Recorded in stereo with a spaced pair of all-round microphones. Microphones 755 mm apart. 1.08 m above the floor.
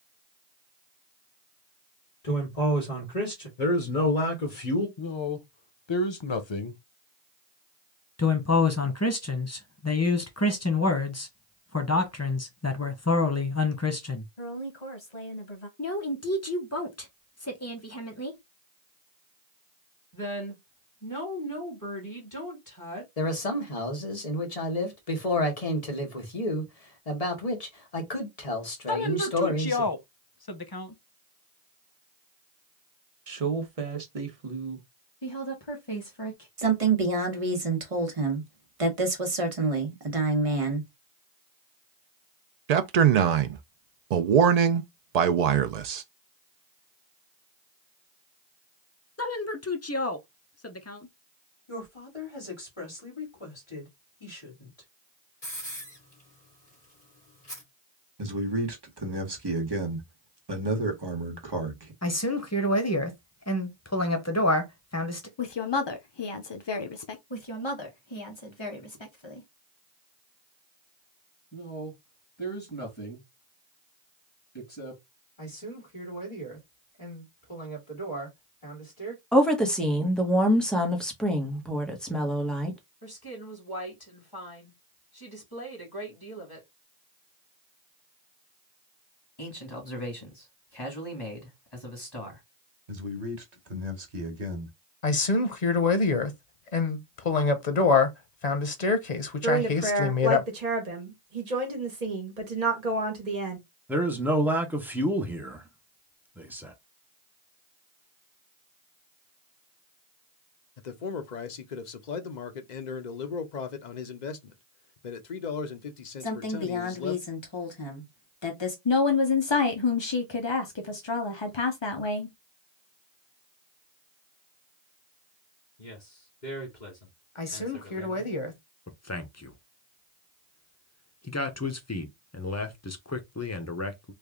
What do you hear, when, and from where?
2.2 s a man speaking: 50° left (ahead or behind), 1.5 m
3.6 s a man speaking: 60° left (ahead or behind), 1.0 m
5.0 s a man speaking: 40° left (ahead or behind), 0.5 m
8.2 s a man speaking: 20° left (ahead or behind), 0.8 m
14.4 s a woman speaking: 60° left (ahead or behind), 1.3 m
15.8 s a woman speaking: 20° left (ahead or behind), 1.0 m
20.1 s a woman speaking: 25° left (ahead or behind), 1.8 m
23.2 s a man speaking: 55° left (ahead or behind), 1.2 m
28.9 s a woman speaking: 35° left (ahead or behind), 0.6 m
33.3 s a man speaking: 50° right (ahead or behind), 1.0 m
35.2 s a woman speaking: 35° left (ahead or behind), 1.0 m
36.6 s a woman speaking: 45° right (ahead or behind), 1.1 m
42.7 s a man speaking: 65° right (ahead or behind), 0.5 m
49.2 s a woman speaking: 20° left (ahead or behind), 0.5 m
51.7 s a woman speaking: 40° left (ahead or behind), 2 m
55.4 s a hiss: 50° left (ahead or behind), 1.7 m
58.2 s a man speaking: 35° right (ahead or behind), 1.2 m
62.0 s a man speaking: 20° left (ahead or behind), 0.8 m
65.4 s a woman speaking: 40° left (ahead or behind), 0.5 m
67.3 s a woman speaking: 40° left (ahead or behind), 1.1 m
71.5 s a man speaking: 20° left (ahead or behind), 1.8 m
75.4 s a man speaking: 45° left (ahead or behind), 1.8 m
79.3 s a woman speaking: centre (ahead or behind), 0.9 m
83.0 s a woman speaking: 30° left (ahead or behind), 2 m
89.4 s a man speaking: 30° left (ahead or behind), 2.5 m
92.9 s a man speaking: 60° right (ahead or behind), 1.1 m
95.0 s a man speaking: 60° left (ahead or behind), 0.8 m
99.4 s a woman speaking: 55° right (ahead or behind), 1.1 m
103.9 s a man speaking: 5° right (ahead or behind), 0.7 m
110.8 s a man speaking: 70° left (ahead or behind), 0.8 m
116.2 s a woman speaking: 35° left (ahead or behind), 1.2 m
118.8 s a woman speaking: 40° left (ahead or behind), 0.6 m
125.8 s a man speaking: 70° left (ahead or behind), 1.7 m
127.3 s a man speaking: 40° left (ahead or behind), 0.9 m
128.9 s a man speaking: 25° left (ahead or behind), 0.5 m